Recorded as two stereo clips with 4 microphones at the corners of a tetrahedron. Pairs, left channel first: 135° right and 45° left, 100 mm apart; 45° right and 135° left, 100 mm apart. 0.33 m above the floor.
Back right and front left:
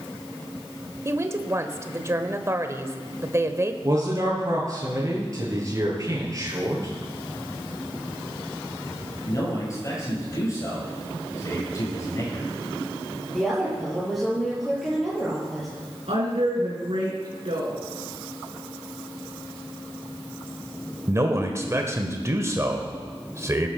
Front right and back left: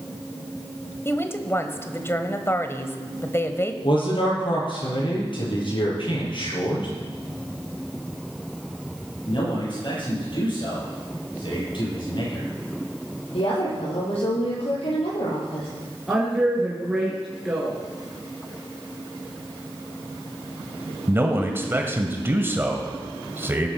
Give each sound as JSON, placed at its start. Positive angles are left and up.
{"t": 1.1, "sound": "a woman speaking", "azimuth_deg": 0, "distance_m": 1.2}
{"t": 3.8, "sound": "a man speaking", "azimuth_deg": -10, "distance_m": 6.5}
{"t": 9.3, "sound": "a man speaking", "azimuth_deg": -75, "distance_m": 9.0}
{"t": 13.3, "sound": "a woman speaking", "azimuth_deg": -45, "distance_m": 8.0}
{"t": 16.1, "sound": "a woman speaking", "azimuth_deg": 50, "distance_m": 4.0}
{"t": 21.1, "sound": "a man speaking", "azimuth_deg": 85, "distance_m": 1.7}